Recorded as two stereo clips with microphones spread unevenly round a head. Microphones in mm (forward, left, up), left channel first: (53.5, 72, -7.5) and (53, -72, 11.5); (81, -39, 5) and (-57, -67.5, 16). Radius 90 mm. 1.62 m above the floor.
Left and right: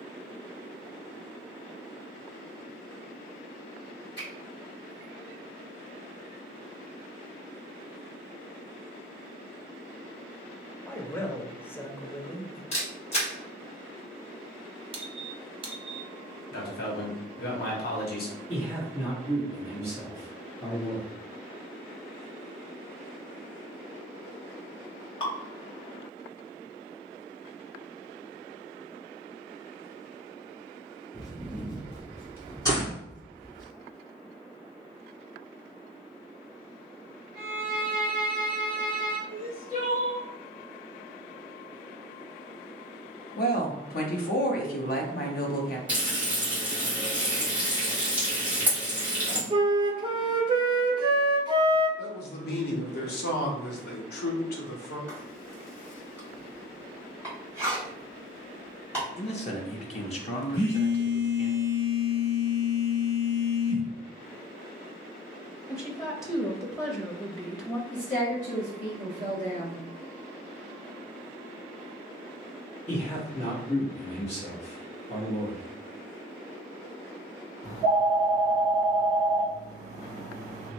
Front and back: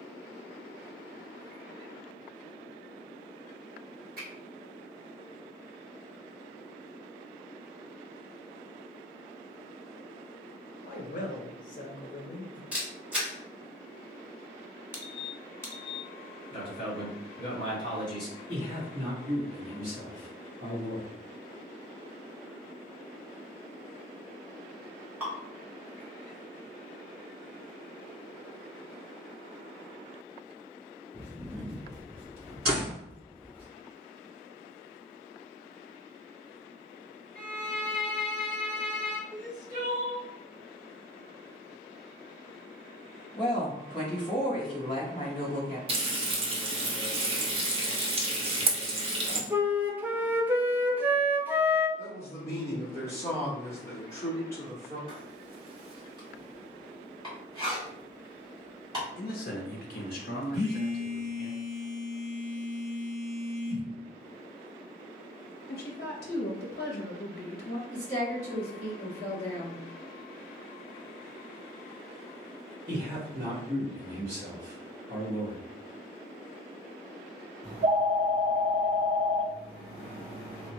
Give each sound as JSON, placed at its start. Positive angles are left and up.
{"t": 4.2, "sound": "a finger snap", "azimuth_deg": 155, "distance_m": 1.7}
{"t": 10.8, "sound": "a man speaking", "azimuth_deg": 10, "distance_m": 0.6}
{"t": 12.7, "sound": "a camera shutter", "azimuth_deg": 120, "distance_m": 0.9}
{"t": 14.9, "sound": "a squeak", "azimuth_deg": -60, "distance_m": 0.8}
{"t": 16.5, "sound": "a man speaking", "azimuth_deg": 80, "distance_m": 0.9}
{"t": 18.5, "sound": "a man speaking", "azimuth_deg": 140, "distance_m": 1.4}
{"t": 25.2, "sound": "dripping", "azimuth_deg": 130, "distance_m": 0.9}
{"t": 31.1, "sound": "footsteps", "azimuth_deg": 80, "distance_m": 1.6}
{"t": 32.6, "sound": "a door slam", "azimuth_deg": 165, "distance_m": 1.7}
{"t": 37.4, "sound": "a violin", "azimuth_deg": 90, "distance_m": 1.2}
{"t": 39.3, "sound": "crying", "azimuth_deg": 135, "distance_m": 0.8}
{"t": 43.4, "sound": "a woman speaking", "azimuth_deg": 75, "distance_m": 0.6}
{"t": 45.9, "sound": "frying", "azimuth_deg": -160, "distance_m": 0.6}
{"t": 49.5, "sound": "a flute", "azimuth_deg": -105, "distance_m": 0.6}
{"t": 52.0, "sound": "a man speaking", "azimuth_deg": 85, "distance_m": 0.8}
{"t": 55.1, "sound": "writing", "azimuth_deg": 175, "distance_m": 1.7}
{"t": 59.2, "sound": "a man speaking", "azimuth_deg": 45, "distance_m": 0.6}
{"t": 60.5, "sound": "a phone buzzing", "azimuth_deg": 150, "distance_m": 1.6}
{"t": 65.7, "sound": "a woman speaking", "azimuth_deg": 20, "distance_m": 0.6}
{"t": 67.9, "sound": "a woman speaking", "azimuth_deg": 115, "distance_m": 1.5}
{"t": 72.9, "sound": "a man speaking", "azimuth_deg": 145, "distance_m": 1.3}
{"t": 77.6, "sound": "a phone ringing", "azimuth_deg": 165, "distance_m": 1.6}